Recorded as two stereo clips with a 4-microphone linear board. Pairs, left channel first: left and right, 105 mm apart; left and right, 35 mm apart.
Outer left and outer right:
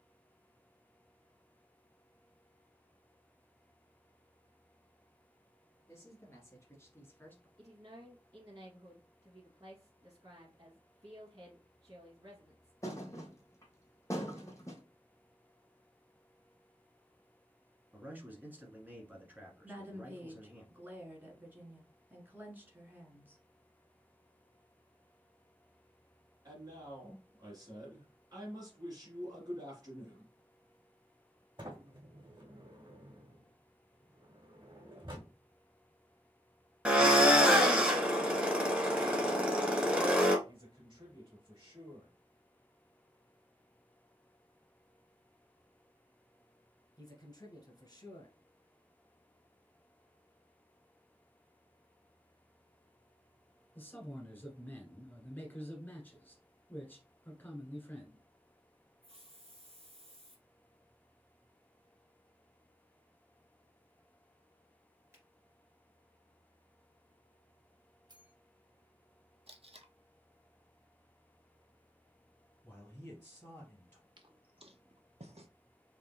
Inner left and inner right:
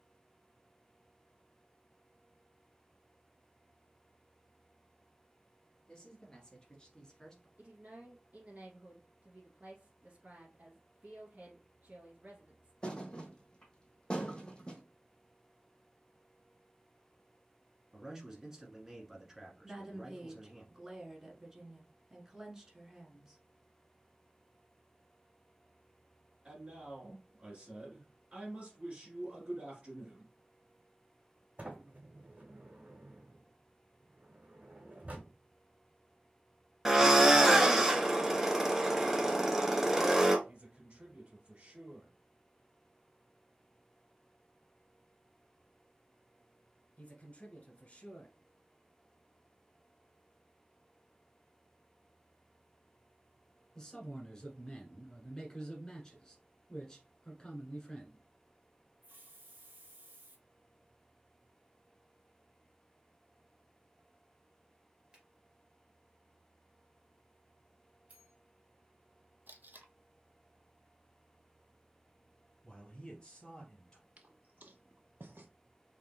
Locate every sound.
5.9 s a man speaking: 25° left (ahead or behind), 2 m; by 7.5 s 15° left (ahead or behind), 1.1 m
7.6 s a woman speaking: 40° right (ahead or behind), 1.5 m
12.8 s a thud: 30° left (ahead or behind), 1.3 m
17.9 s a man speaking: 20° right (ahead or behind), 1.2 m
19.6 s a woman speaking: 20° right (ahead or behind), 1.1 m
26.4 s a man speaking: 35° right (ahead or behind), 2 m
31.6 s a sliding door: 50° right (ahead or behind), 1.4 m
36.9 s a drill: 15° right (ahead or behind), 1.2 m
40.5 s a man speaking: 40° right (ahead or behind), 2 m
47.0 s a man speaking: 40° left (ahead or behind), 1.4 m
53.8 s a man speaking: 15° left (ahead or behind), 1.3 m
59.0 s a hiss: 65° right (ahead or behind), 1.3 m
65.1 s a finger snap: 25° right (ahead or behind), 2 m
68.1 s a bell: 45° right (ahead or behind), 1.6 m
69.5 s tape being pulled: 70° right (ahead or behind), 0.7 m
72.6 s a man speaking: 20° left (ahead or behind), 3 m
74.2 s footsteps: 45° right (ahead or behind), 0.9 m; by 75.5 s 80° right, 0.9 m